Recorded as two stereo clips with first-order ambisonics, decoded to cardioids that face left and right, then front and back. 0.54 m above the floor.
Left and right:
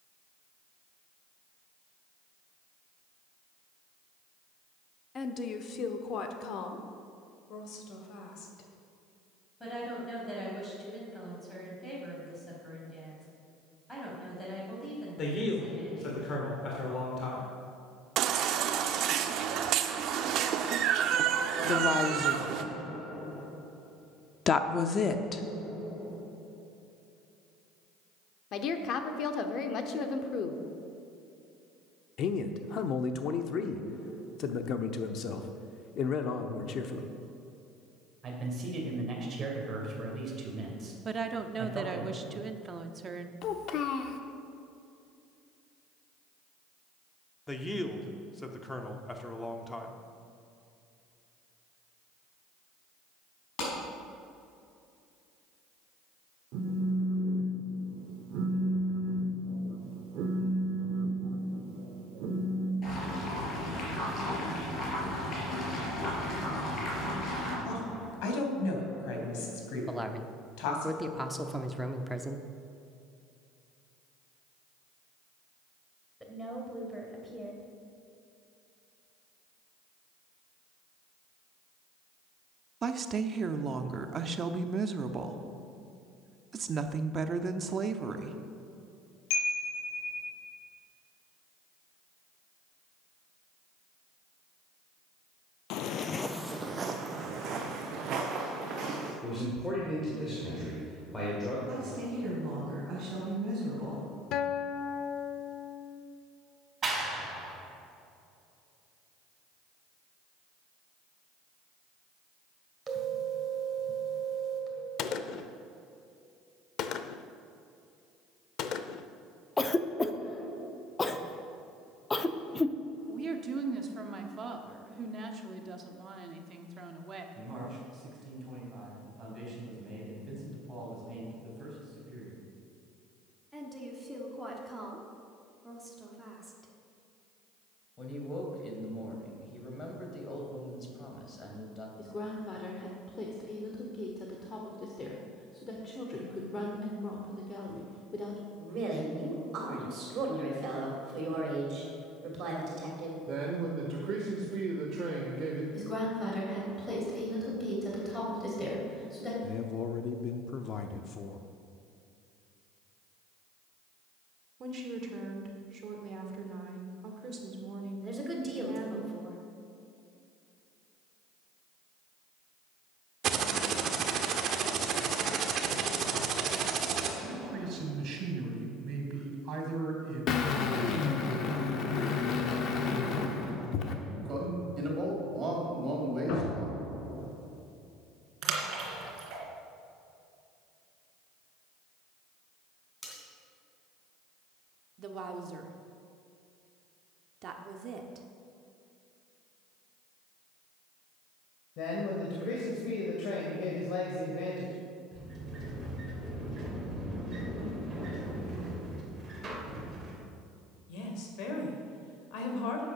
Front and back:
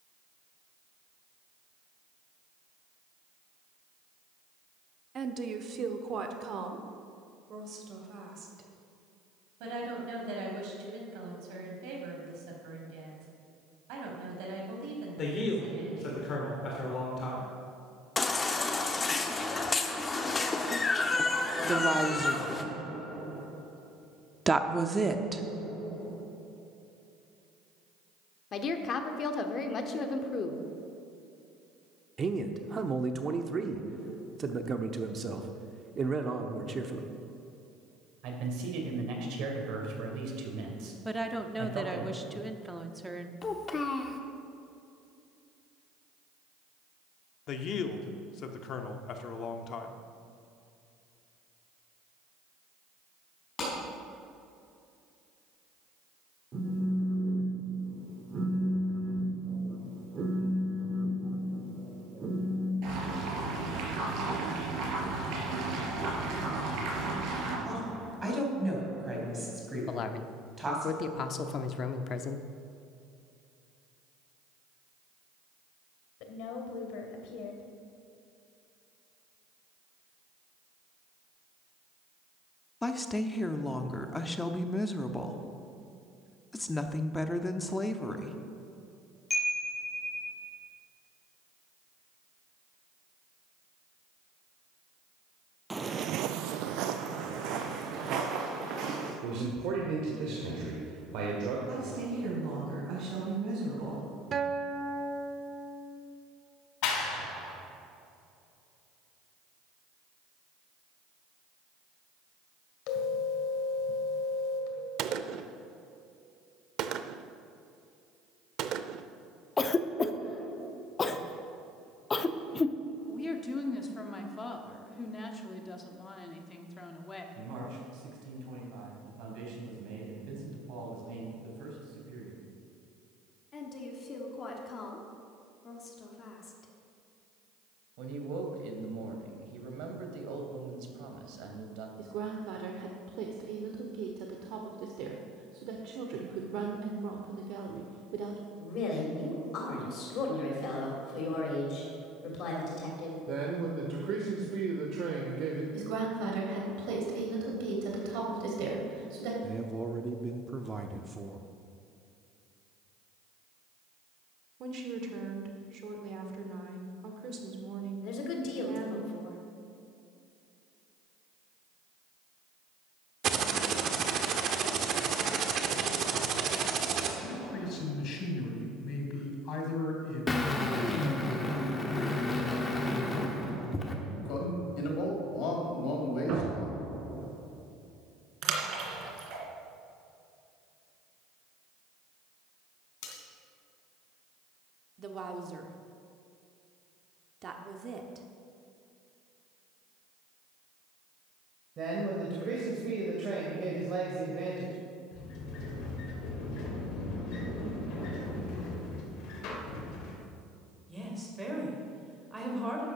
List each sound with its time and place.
5.2 s a woman speaking: 135° left, 0.7 m; by 8.7 s 125° left, 2.5 m
9.6 s a woman speaking: 170° left, 4 m
15.2 s a man speaking: 45° left, 1.9 m
18.2 s a baby crying: 65° right, 0.7 m
21.6 s a woman speaking: 115° left, 0.7 m
28.5 s a woman speaking: 50° left, 1.0 m
32.2 s a man speaking: 115° left, 0.8 m
38.2 s a man speaking: 155° right, 2.5 m
41.0 s a woman speaking: 100° right, 0.6 m
43.4 s a child speaking: 60° left, 0.9 m
47.5 s a man speaking: 15° left, 0.9 m
53.6 s a clap: 60° left, 4.5 m
56.5 s a phone buzzing: 115° right, 1.4 m
62.8 s boiling: 150° left, 4 m
67.7 s a woman speaking: 100° left, 3 m
69.9 s a man speaking: straight ahead, 0.7 m
76.2 s a woman speaking: straight ahead, 2 m
82.8 s a woman speaking: 65° right, 0.6 m
89.3 s a chime: 75° left, 4 m
95.7 s footsteps: 95° left, 0.8 m; by 99.1 s 140° right, 4 m
99.2 s a man speaking: 165° left, 2 m
101.7 s a woman speaking: 155° right, 4 m
104.3 s a guitar: 120° left, 1.0 m
106.8 s a clap: 20° right, 3.5 m
112.9 s a phone ringing: 20° right, 1.7 m
115.0 s a gunshot: 135° left, 0.6 m
119.6 s a cough: 35° left, 0.6 m
123.1 s a woman speaking: 55° right, 1.0 m
127.3 s a man speaking: 160° right, 4 m
133.5 s a woman speaking: straight ahead, 1.3 m
138.0 s a man speaking: 160° left, 2.5 m
142.0 s a woman speaking: 155° left, 1.2 m
148.6 s a woman speaking: 45° right, 3 m
153.3 s a man speaking: 140° right, 1.4 m
155.7 s a woman speaking: 170° left, 3 m
159.4 s a man speaking: 110° left, 0.7 m
164.6 s a woman speaking: 140° right, 1.9 m
168.0 s a woman speaking: 10° right, 1.9 m
173.2 s typing on a keyboard: 135° right, 1.1 m
177.2 s a man speaking: 45° right, 3 m
180.3 s a drill: 70° left, 1.3 m
184.1 s a man speaking: 25° right, 3 m
186.3 s a thud: 125° left, 3 m
188.4 s a splash: 140° right, 3 m
193.0 s cutlery clinking: 10° left, 3 m
195.0 s a woman speaking: 125° right, 0.9 m
201.8 s a man speaking: 120° left, 2 m
205.1 s a sliding door: 20° right, 2.5 m
210.9 s a woman speaking: 100° left, 2.5 m